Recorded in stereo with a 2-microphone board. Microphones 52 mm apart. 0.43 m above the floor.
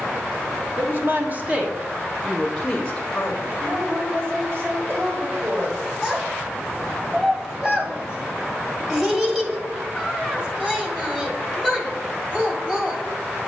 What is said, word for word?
It was my mistake. You were pleased to find me. No one has been so ill before. Stop!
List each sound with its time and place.
0.8 s a woman speaking: 45° right (ahead or behind), 1.1 m; by 3.5 s 40° left (ahead or behind), 0.9 m
3.6 s a woman speaking: 50° right (ahead or behind), 2.0 m
6.0 s a child speaking: 15° right (ahead or behind), 1.5 m